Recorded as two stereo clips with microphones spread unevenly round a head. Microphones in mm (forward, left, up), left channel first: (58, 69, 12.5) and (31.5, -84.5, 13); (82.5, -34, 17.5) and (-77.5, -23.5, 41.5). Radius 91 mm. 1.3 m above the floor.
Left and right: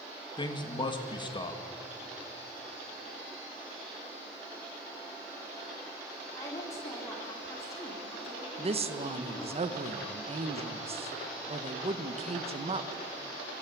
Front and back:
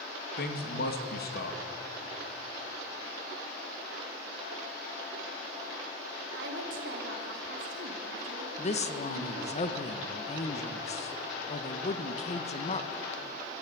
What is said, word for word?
Things must be stopped. This one is ugly and dangerous, or they wouldn't cage him up.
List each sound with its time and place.
0.4 s a man speaking: 20° left, 2.5 m
6.3 s a woman speaking: 155° left, 3.5 m
8.6 s a woman speaking: 50° right, 1.5 m